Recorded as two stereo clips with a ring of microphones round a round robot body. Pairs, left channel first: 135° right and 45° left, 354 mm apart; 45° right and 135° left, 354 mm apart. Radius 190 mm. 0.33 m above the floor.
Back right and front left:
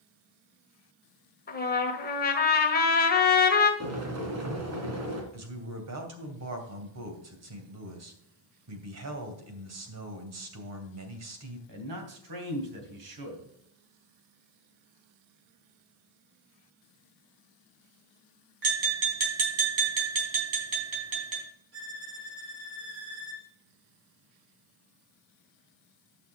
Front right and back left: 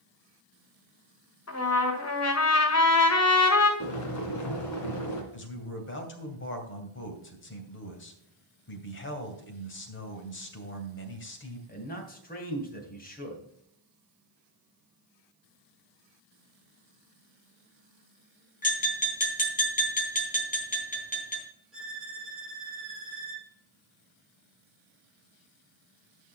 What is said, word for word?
As we were about to embark on boats at Saint Louis, we beheld in the snow and storm many steep, and not strange that he should,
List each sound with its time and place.
1.5 s a trumpet: 75° right, 1.9 m
3.8 s boiling: straight ahead, 2.5 m
5.3 s a man speaking: 5° left, 2.5 m
11.7 s a man speaking: 20° left, 3 m
18.6 s tapping: 20° left, 3.5 m
21.7 s a violin: 45° left, 5.5 m